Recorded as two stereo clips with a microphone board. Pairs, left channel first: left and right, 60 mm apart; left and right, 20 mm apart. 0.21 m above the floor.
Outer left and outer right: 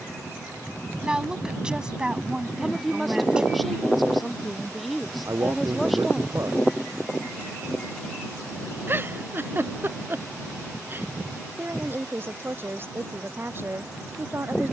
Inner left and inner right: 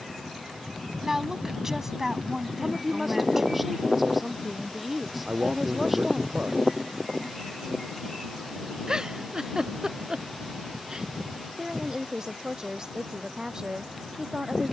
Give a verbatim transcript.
Now look at just that one thing. One of you must have been chimpins or something, the ewes. I walked in washed with the park. Fearing an increase of tortures, if he were captured, he thought of his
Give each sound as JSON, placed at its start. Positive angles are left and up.
{"t": 1.0, "sound": "a woman speaking", "side_deg": -15}
{"t": 2.6, "sound": "a woman speaking", "side_deg": 0}
{"t": 5.3, "sound": "a man speaking", "side_deg": -65}
{"t": 8.9, "sound": "a giggle", "side_deg": -40}
{"t": 11.6, "sound": "a woman speaking", "side_deg": -40}